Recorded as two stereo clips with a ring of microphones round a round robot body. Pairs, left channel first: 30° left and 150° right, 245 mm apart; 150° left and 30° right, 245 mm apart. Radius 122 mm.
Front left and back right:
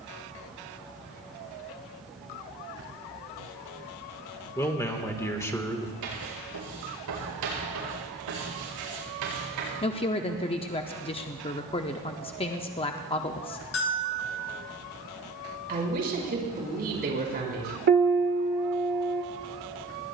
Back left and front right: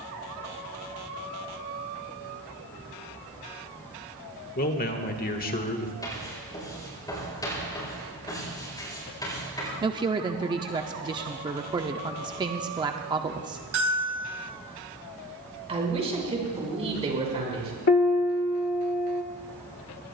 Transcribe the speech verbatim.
Well now, my dear sir, the No fewer than thirty-two expeditions were recorded on this famous black obelisk. I wish I could believe they were foundation.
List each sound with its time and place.
4.5 s a man speaking: 105° left, 1.5 m
6.0 s writing: 135° right, 8 m
9.8 s a woman speaking: 10° left, 0.6 m
13.7 s a bell: 5° right, 2.5 m
15.7 s a man speaking: 95° right, 4 m
17.9 s a piano: straight behind, 1.5 m